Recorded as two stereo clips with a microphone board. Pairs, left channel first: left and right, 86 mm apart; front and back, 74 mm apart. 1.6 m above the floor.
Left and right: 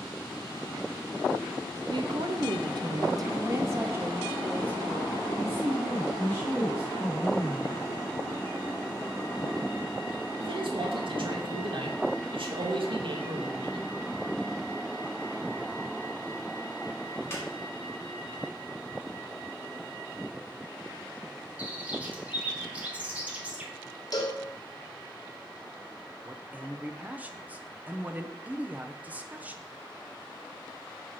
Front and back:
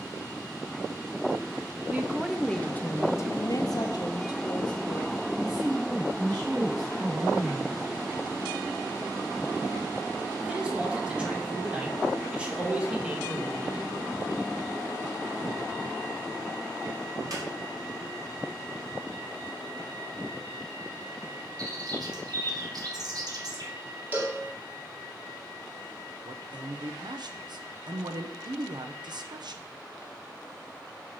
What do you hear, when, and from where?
1.9 s a woman speaking: 110° right, 0.7 m; by 5.3 s 15° right, 1.9 m
5.4 s a woman speaking: 150° left, 5 m
10.4 s a man speaking: 105° right, 2 m
17.3 s a squeak: 145° left, 2.5 m
21.6 s a bird: 160° right, 1.6 m
24.1 s a cowbell: 120° left, 1.7 m
26.2 s a man speaking: 165° right, 0.9 m